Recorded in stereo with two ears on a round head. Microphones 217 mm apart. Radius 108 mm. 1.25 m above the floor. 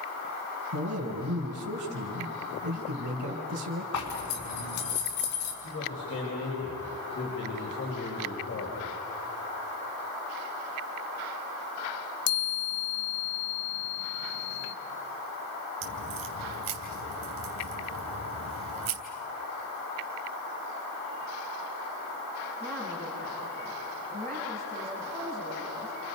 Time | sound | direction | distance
0.7 | a man speaking | 85° right | 4 m
3.9 | a zipper | 75° left (ahead or behind) | 5 m
5.6 | a man speaking | 55° left (ahead or behind) | 6 m
12.3 | a chime | 50° left (ahead or behind) | 1.3 m
15.8 | a crack | 75° right (ahead or behind) | 3 m
22.6 | a woman speaking | 15° left (ahead or behind) | 10 m